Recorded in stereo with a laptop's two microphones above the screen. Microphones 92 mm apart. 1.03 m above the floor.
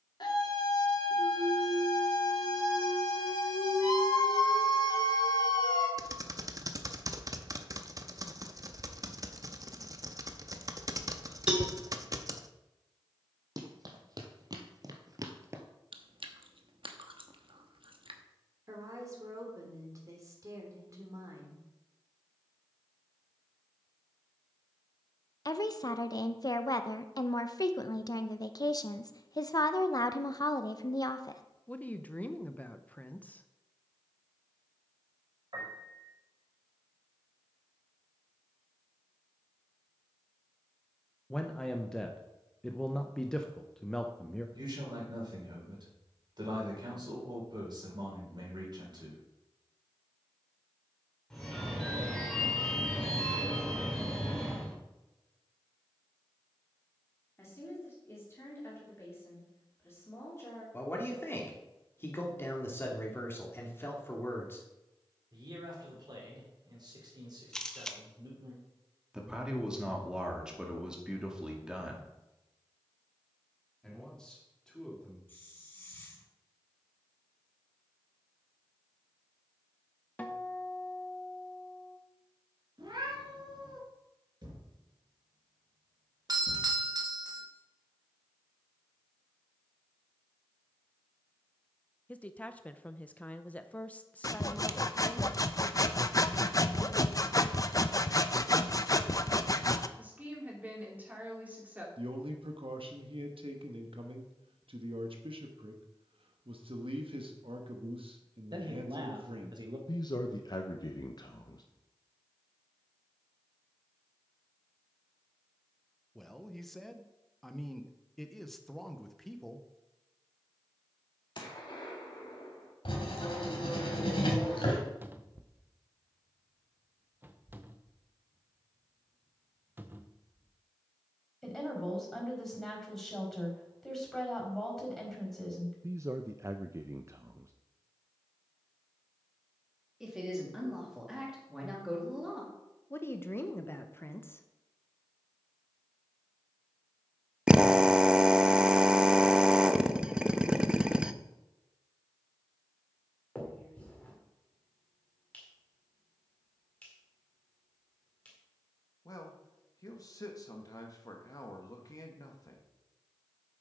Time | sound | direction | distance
0.2 | a scream | 50° left (ahead or behind) | 3 m
6.0 | typing on a keyboard | 40° right (ahead or behind) | 0.5 m
11.5 | a cowbell | 10° right (ahead or behind) | 1.5 m
13.6 | running footsteps | 40° right (ahead or behind) | 2.5 m
15.9 | chewing | 70° right (ahead or behind) | 0.9 m
18.7 | a woman speaking | 40° right (ahead or behind) | 3 m
25.4 | a woman speaking | 45° left (ahead or behind) | 0.8 m
31.7 | a woman speaking | 15° left (ahead or behind) | 0.5 m
35.5 | a piano | 55° right (ahead or behind) | 5.5 m
41.3 | a man speaking | 5° left (ahead or behind) | 0.6 m
44.5 | a man speaking | 55° right (ahead or behind) | 4.5 m
51.3 | a phone ringing | 10° left (ahead or behind) | 2.5 m
57.4 | a woman speaking | 30° left (ahead or behind) | 3 m
60.7 | a man speaking | 25° left (ahead or behind) | 2.5 m
65.3 | a man speaking | 50° right (ahead or behind) | 3 m
67.5 | a camera shutter | 5° left (ahead or behind) | 0.8 m
69.1 | a man speaking | 10° right (ahead or behind) | 2 m
73.8 | a man speaking | 5° left (ahead or behind) | 2.5 m
75.3 | a hiss | 20° left (ahead or behind) | 5.5 m
80.2 | a guitar | 15° left (ahead or behind) | 1.2 m
82.8 | a cat meowing | 50° right (ahead or behind) | 2.0 m
84.4 | a thud | 50° right (ahead or behind) | 5 m
86.3 | a doorbell | 45° right (ahead or behind) | 1.3 m
92.1 | a woman speaking | 15° left (ahead or behind) | 0.7 m
94.2 | sawing | 40° left (ahead or behind) | 0.6 m
100.0 | a woman speaking | 20° right (ahead or behind) | 3.5 m
102.0 | a man speaking | 75° right (ahead or behind) | 1.0 m
108.5 | a man speaking | 55° right (ahead or behind) | 1.4 m
109.9 | a man speaking | 50° left (ahead or behind) | 0.8 m
116.2 | a man speaking | centre (ahead or behind) | 0.7 m
121.3 | a gunshot | 60° left (ahead or behind) | 1.9 m
122.8 | writing | 65° left (ahead or behind) | 2.5 m
125.0 | a cupboard door | 25° right (ahead or behind) | 0.7 m
131.4 | a woman speaking | 5° left (ahead or behind) | 4.5 m
135.8 | a man speaking | 35° right (ahead or behind) | 0.5 m
140.0 | a woman speaking | 5° right (ahead or behind) | 2.5 m
142.9 | a woman speaking | 25° left (ahead or behind) | 0.7 m
147.5 | a drill | 10° right (ahead or behind) | 0.6 m
153.3 | a finger snap | 15° left (ahead or behind) | 2 m
159.1 | a man speaking | 40° left (ahead or behind) | 1.6 m